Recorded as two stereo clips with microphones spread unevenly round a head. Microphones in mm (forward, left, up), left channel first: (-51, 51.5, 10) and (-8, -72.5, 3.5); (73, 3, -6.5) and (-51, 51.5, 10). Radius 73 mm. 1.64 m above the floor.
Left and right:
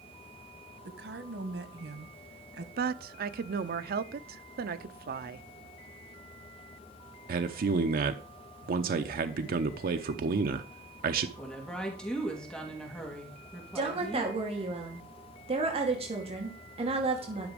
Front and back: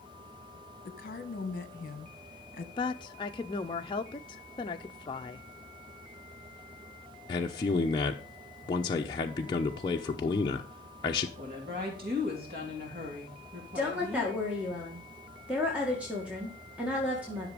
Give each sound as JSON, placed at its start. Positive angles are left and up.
{"t": 0.8, "sound": "a woman speaking", "azimuth_deg": -65, "distance_m": 1.6}
{"t": 2.8, "sound": "a woman speaking", "azimuth_deg": -85, "distance_m": 0.8}
{"t": 7.3, "sound": "a man speaking", "azimuth_deg": -90, "distance_m": 0.8}
{"t": 11.4, "sound": "a woman speaking", "azimuth_deg": -165, "distance_m": 3.0}
{"t": 13.8, "sound": "a woman speaking", "azimuth_deg": -120, "distance_m": 2.0}